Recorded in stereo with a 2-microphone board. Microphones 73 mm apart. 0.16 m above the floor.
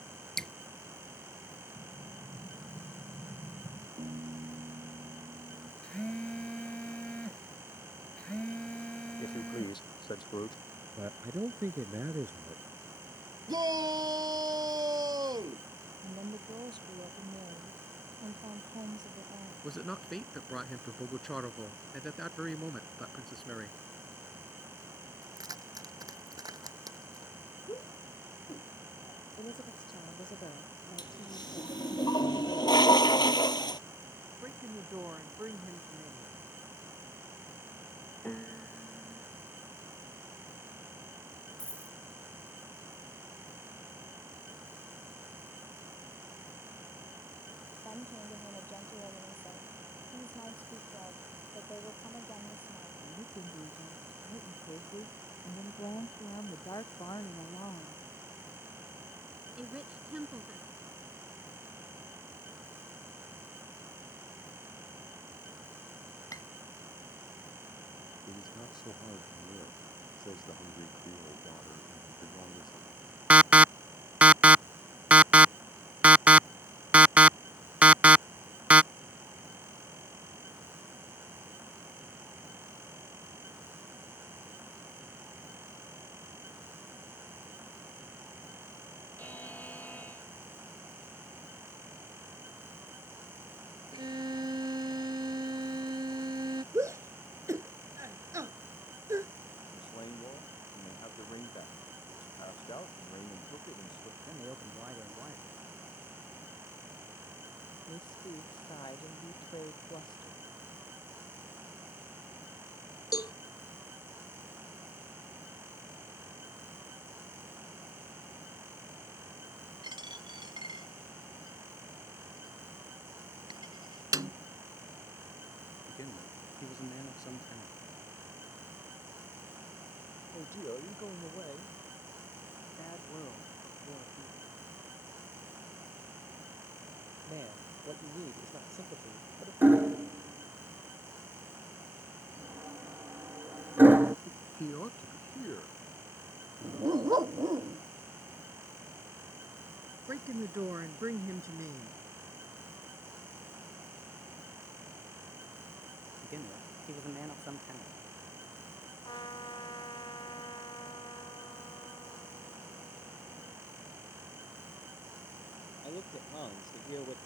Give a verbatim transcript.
If you please, said Scrooge. But I don't think it matters much. Goal! And then the girls grew up and married, and found homes of their own. Was it not fate that brought him to Bogucharovo, and at that very moment, thought Princess Mary? Elizabeth's child was a girl, nineteen. Break in the door and bring him to me. Then came to him a gentle woman and said, These nights be fled, that they will come again this night. And look into his eyes, tight and closely, and then glance around the dark barn and along. A rich temple vessel. It is not so hard to live, says the hungry Creole daughter of the Gondison. Miss Scrooge sighed and betrayed bluster. To begin with, he was a man of some talent. Oh dear, are you going away? Bad world, poor people. Man, what you need is not sympathy, but approval. He ought to be here. Break in the door and bring him to me. To begin with, he was a man of some talent. I looked at Hans to hear what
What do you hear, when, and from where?
0.4 s dripping: 10° left (ahead or behind)
1.8 s an explosion: 75° left (ahead or behind)
4.0 s a piano: 65° right (ahead or behind)
5.8 s a phone buzzing: 15° left (ahead or behind)
9.2 s a man speaking: 75° left (ahead or behind)
11.0 s a man speaking: 35° right (ahead or behind)
13.5 s a shout: 60° right (ahead or behind)
16.0 s a woman speaking: 70° right (ahead or behind)
19.6 s a man speaking: 5° left (ahead or behind)
25.2 s keys jangling: 55° right (ahead or behind)
27.7 s a shout: 55° left (ahead or behind)
29.4 s a woman speaking: 80° left
31.0 s a toilet flushing: 70° left (ahead or behind)
34.4 s a woman speaking: 30° right (ahead or behind)
38.2 s a piano: 20° left (ahead or behind)
41.6 s a dropped coin: 35° right (ahead or behind)
47.8 s a woman speaking: 25° left (ahead or behind)
53.0 s a woman speaking: 60° left (ahead or behind)
59.6 s a woman speaking: 15° right (ahead or behind)
66.3 s tapping: 45° left (ahead or behind)
68.3 s a man speaking: 65° left (ahead or behind)
73.3 s an alarm: 20° right (ahead or behind)
89.2 s a buzzer: 25° left (ahead or behind)
93.9 s a violin: 70° right (ahead or behind)
96.7 s a shout: 45° right (ahead or behind)
99.7 s a man speaking: 85° left
104.3 s a man speaking: 25° right (ahead or behind)
107.9 s a woman speaking: 85° left
113.1 s a cowbell: 60° left (ahead or behind)
119.8 s a dropped coin: 75° right (ahead or behind)
124.1 s a snare drum: 50° right (ahead or behind)
125.9 s a man speaking: 50° left (ahead or behind)
130.3 s a man speaking: 35° left (ahead or behind)
132.8 s a man speaking: 50° left (ahead or behind)
137.3 s a man speaking: 40° right (ahead or behind)
139.6 s hammering: 25° right (ahead or behind)
144.2 s a man speaking: 25° left (ahead or behind)
146.6 s a dog barking: 60° right (ahead or behind)
150.1 s a woman speaking: 40° right (ahead or behind)
156.2 s a man speaking: 25° right (ahead or behind)
159.1 s a trumpet: 75° left (ahead or behind)
165.8 s a man speaking: 60° left (ahead or behind)